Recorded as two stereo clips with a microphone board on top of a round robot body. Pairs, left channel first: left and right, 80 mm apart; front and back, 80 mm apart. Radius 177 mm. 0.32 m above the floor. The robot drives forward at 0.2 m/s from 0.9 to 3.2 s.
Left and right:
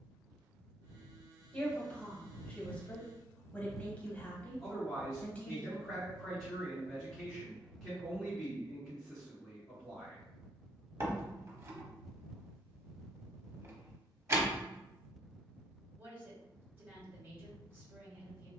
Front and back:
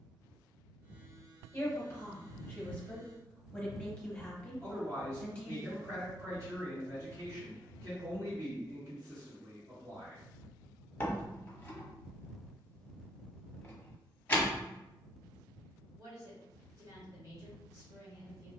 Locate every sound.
1.5 s a woman speaking: 25° left, 1.1 m; by 5.6 s 55° left, 1.0 m
4.6 s a man speaking: 170° left, 1.7 m
11.0 s a door slam: 55° right, 1.1 m
16.0 s a woman speaking: 150° right, 1.9 m